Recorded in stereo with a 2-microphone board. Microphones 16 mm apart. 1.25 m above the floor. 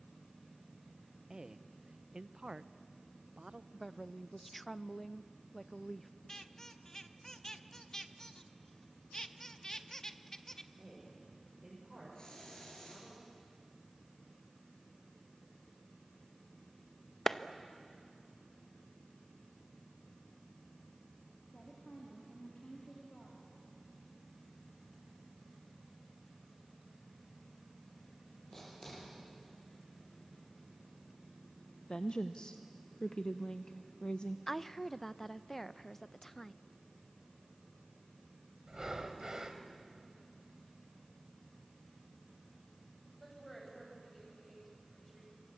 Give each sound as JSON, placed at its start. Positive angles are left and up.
{"t": 1.3, "sound": "a man speaking", "side_deg": -55, "distance_m": 0.8}
{"t": 3.7, "sound": "a woman speaking", "side_deg": 5, "distance_m": 0.5}
{"t": 6.3, "sound": "a squeak", "side_deg": 40, "distance_m": 0.8}
{"t": 10.8, "sound": "a man speaking", "side_deg": -35, "distance_m": 6.0}
{"t": 12.2, "sound": "a hiss", "side_deg": 55, "distance_m": 8.0}
{"t": 17.3, "sound": "a clap", "side_deg": 30, "distance_m": 0.8}
{"t": 21.5, "sound": "a woman speaking", "side_deg": 80, "distance_m": 3.5}
{"t": 28.5, "sound": "writing", "side_deg": 25, "distance_m": 8.5}
{"t": 31.9, "sound": "a woman speaking", "side_deg": 70, "distance_m": 0.6}
{"t": 34.5, "sound": "a woman speaking", "side_deg": 25, "distance_m": 0.5}
{"t": 38.7, "sound": "breathing", "side_deg": -35, "distance_m": 1.7}
{"t": 43.2, "sound": "a woman speaking", "side_deg": 15, "distance_m": 8.0}